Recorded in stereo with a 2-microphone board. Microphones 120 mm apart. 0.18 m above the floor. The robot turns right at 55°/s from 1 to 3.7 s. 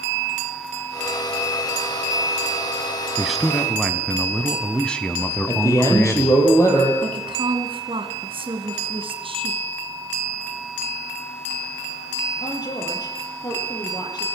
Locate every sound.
3.2 s a man speaking: 5° right (ahead or behind), 1.3 m; by 6.4 s 5° left (ahead or behind), 1.3 m
5.5 s a man speaking: 25° left (ahead or behind), 5.5 m
7.0 s a woman speaking: 50° right (ahead or behind), 1.9 m
12.4 s a woman speaking: 35° left (ahead or behind), 5 m